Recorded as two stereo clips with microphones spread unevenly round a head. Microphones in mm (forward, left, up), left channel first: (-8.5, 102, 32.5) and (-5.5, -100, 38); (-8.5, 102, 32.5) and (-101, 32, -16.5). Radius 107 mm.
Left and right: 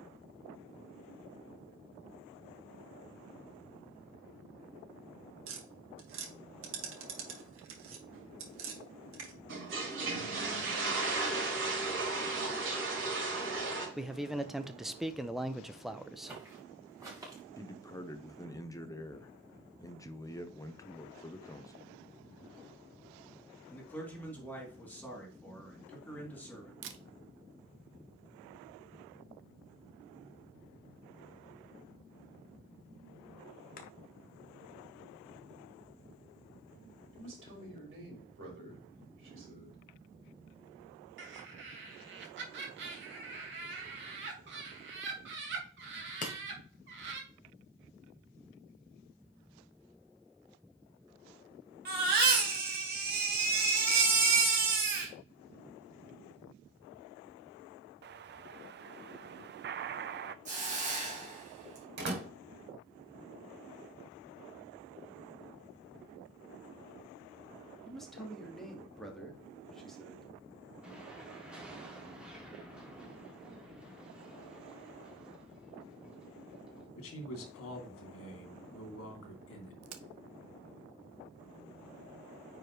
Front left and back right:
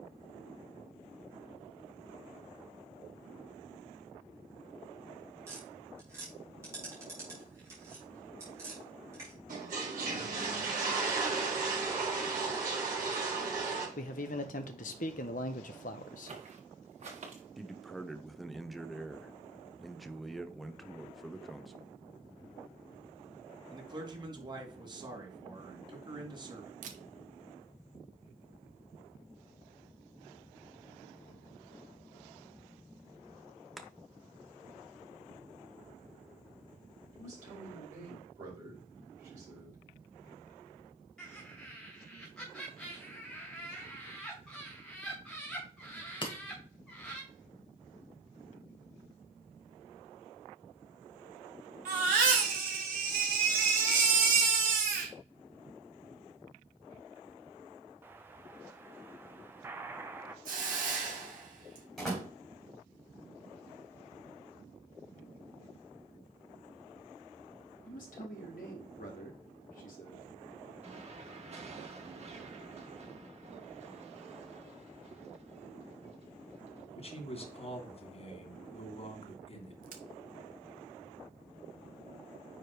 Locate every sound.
5.5 s tapping: 80° right, 1.9 m
9.5 s a toilet flushing: 120° right, 5 m
14.0 s a man speaking: straight ahead, 0.5 m
16.3 s footsteps: 170° right, 4.5 m; by 17.4 s 160° right, 4.5 m
17.6 s a man speaking: 155° left, 0.8 m
23.7 s a man speaking: 170° left, 3 m
26.8 s a camera shutter: 120° right, 1.0 m
33.8 s chopping: 90° left, 0.9 m
37.1 s a man speaking: 120° right, 5 m
41.2 s laughter: 55° right, 3 m
46.2 s breaking glass: 40° left, 1.6 m
51.9 s a baby crying: 130° right, 2.5 m
58.0 s an explosion: 95° right, 0.6 m
60.5 s a hiss: 145° right, 3.5 m
62.0 s a door slam: 50° right, 3 m
67.9 s a man speaking: straight ahead, 1.7 m
70.8 s an explosion: 175° right, 2.0 m
77.0 s a man speaking: 70° left, 2.5 m
79.8 s a crack: 105° right, 1.0 m